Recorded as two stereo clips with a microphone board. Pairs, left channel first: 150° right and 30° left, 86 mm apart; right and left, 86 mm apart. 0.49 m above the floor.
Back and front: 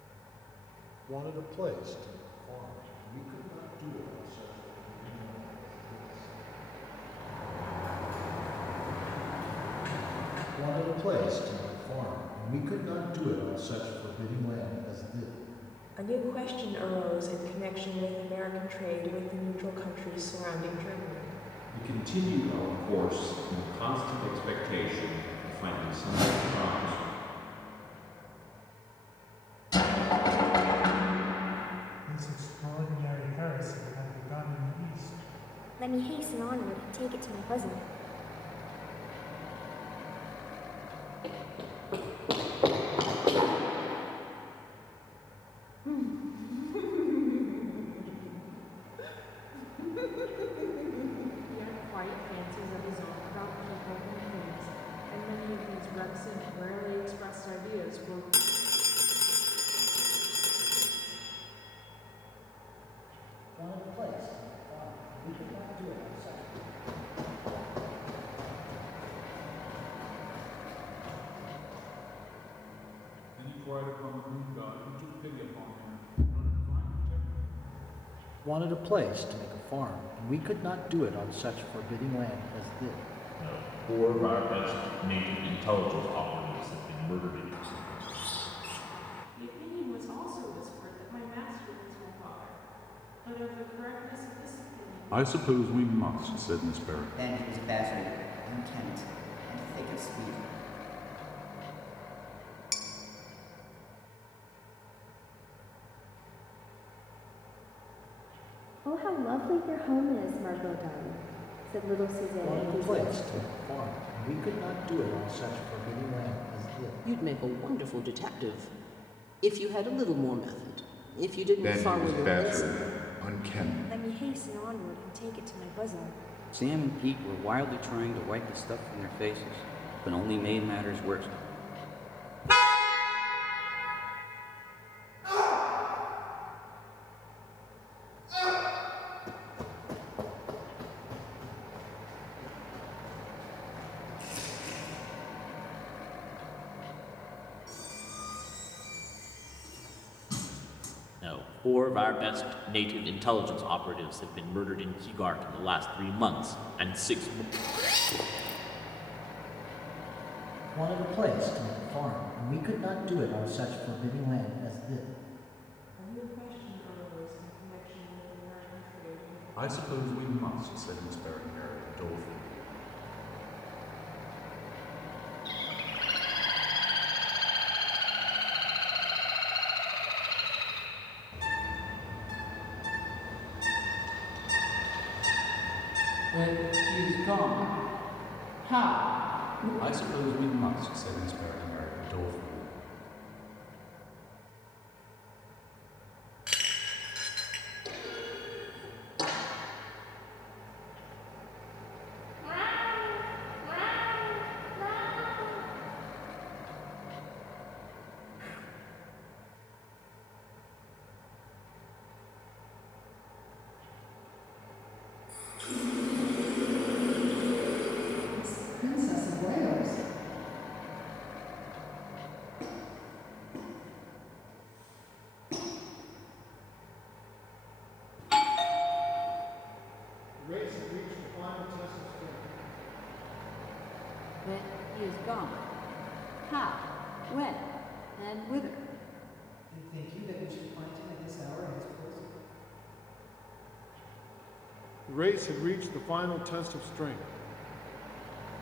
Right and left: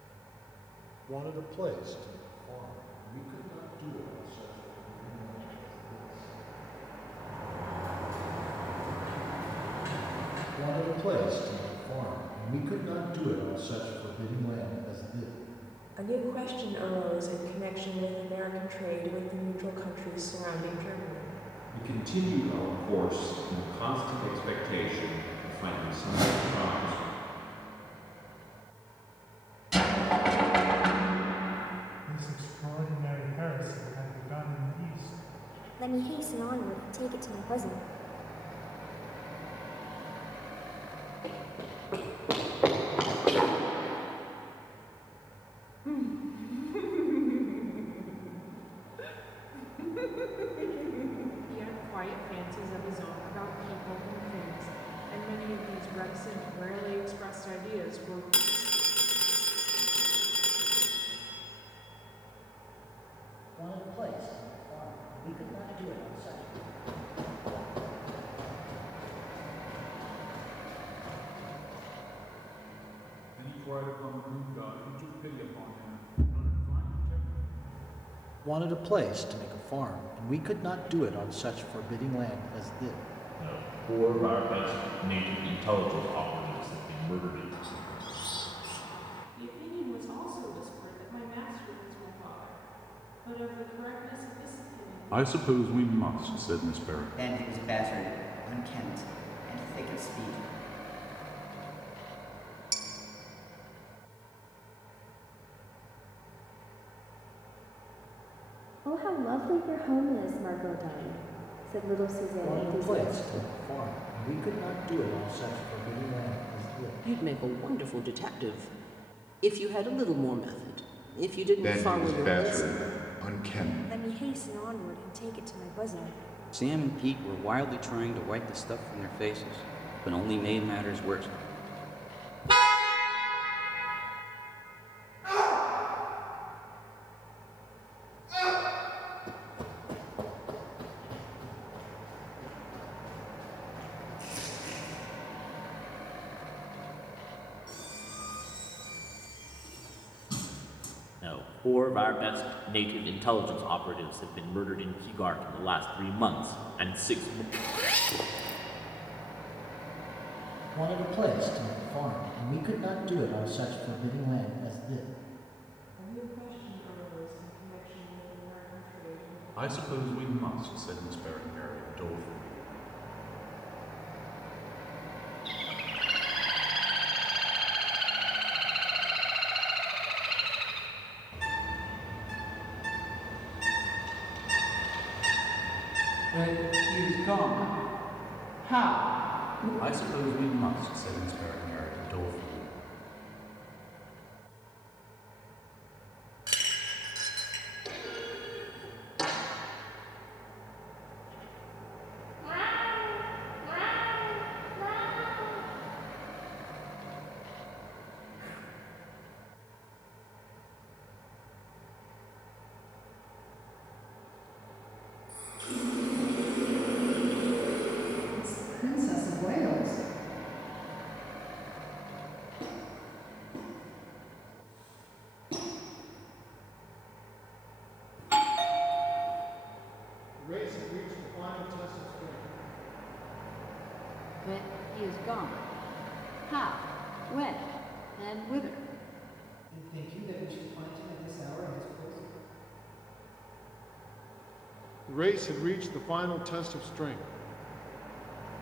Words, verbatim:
wanted a place to farm. We could not do it on such a green land as this. Wanted a place to farm, and we could not do it on such forbidding land as this. A new question arose in connection with American trade with the neutral countries surrounding Germany. We continued our course in the constant expectation of finding some prize. This extraordinary heresy had begun in the East. Let me hasten onward and take it to my bosom. Rarely expressed ideas were wanted a place to farm. We could not do it outside. Then he cried upon the moon god and took pity upon him in order to find protection. Wanted a place to make a farm, and we could not do it on such forbidding land as this. Four of our best native intelligence operatives have been murdered in prison. The opinion was also whispered that my master was my father, but of the correctness of discipline. I suppose we must, said Miss Barrett. Then he was battered, unkempt, and thick of speed. Oh, how lovely your home is, Margot Dine, said little Suzanne enthusiastically. We could not do it on such forbidding land as this. You'd make a wonderful detective if you had a little more method. If you didn't then follow your lesson. Unkempt. Let me hasten onward and take it to my bosom. Sam and Pete were wildly trying to wipe the stuff from their faces, but only made matters worse. Four of our best native intelligence operatives have been murdered in Kigark in the last three months, and six more. Wanted a place to make a farm, and we could not do it on such forbidding land as this. A new question arose in connection with American trade. I suppose we must, said Miss Barrett dolefully. He's gone. How? I suppose we must, said Miss Barrett dolefully. But he is gone. How? When? And whither? And think you that we should find him at this hour in his prison? The race had reached the final test of strength.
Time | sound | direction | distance
1.1 | a man speaking | 45° left | 0.8 m
7.2 | a sliding door | 140° left | 3 m
10.6 | a man speaking | 70° left | 4 m
16.0 | a woman speaking | 135° left | 2.5 m
21.7 | a man speaking | 60° left | 5 m
26.1 | a whoosh | 60° left | 2 m
29.7 | knocking | 175° left | 1.9 m
32.1 | a man speaking | 155° left | 2.5 m
35.8 | a woman speaking | 80° right | 0.9 m
41.2 | running footsteps | 40° left | 3.5 m
45.9 | laughter | 155° right | 1.8 m
51.5 | a woman speaking | 175° left | 1.4 m
58.3 | a phone ringing | 15° right | 0.8 m
63.6 | a man speaking | 5° right | 3 m
66.5 | running footsteps | 65° left | 3 m
73.4 | a man speaking | 45° left | 2.5 m
76.2 | a thud | 5° left | 3 m
78.5 | a man speaking | 15° left | 0.7 m
83.4 | a man speaking | 130° left | 1.9 m
87.5 | a squeak | 85° right | 0.7 m
89.4 | a woman speaking | 85° left | 4 m
95.1 | a man speaking | 50° left | 0.7 m
97.2 | a man speaking | 5° right | 3 m
102.7 | dishes clattering | 115° left | 1.2 m
108.8 | a woman speaking | 80° left | 0.9 m
112.4 | a man speaking | 75° right | 1.5 m
117.0 | a woman speaking | 45° left | 0.8 m
121.6 | a man speaking | 25° right | 1.5 m
123.9 | a woman speaking | 25° right | 0.8 m
126.5 | a man speaking | 15° left | 0.7 m
132.4 | a car horn | 90° left | 3 m
135.2 | a shout | 15° left | 4 m
139.3 | running footsteps | 75° left | 1.6 m
144.2 | crumpling | 55° left | 4.5 m
147.7 | a squeak | 110° right | 1.0 m
151.2 | a man speaking | 55° right | 0.8 m
157.5 | a zipper | 155° right | 0.8 m
160.8 | a man speaking | 90° left | 2.5 m
166.0 | a woman speaking | 115° left | 3 m
169.6 | a man speaking | 165° left | 2 m
175.4 | a bird | 175° left | 1.5 m
181.3 | a bird | 5° left | 4 m
186.3 | a woman speaking | 20° left | 3 m
189.8 | a man speaking | 150° right | 1.9 m
196.5 | a clink | 105° left | 1.1 m
197.8 | a clunk | straight ahead | 5.5 m
202.4 | a cat meowing | 65° left | 3.5 m
208.4 | whispering | 130° left | 2.5 m
215.3 | a running tap | 120° left | 5.5 m
218.3 | a woman speaking | 30° left | 5 m
222.6 | a squeak | 90° left | 4.5 m
228.2 | a doorbell | 100° left | 1.1 m
230.4 | a man speaking | 60° left | 6 m
234.4 | a woman speaking | 140° right | 0.9 m
239.7 | a man speaking | 80° left | 3 m
245.1 | a man speaking | 150° right | 0.7 m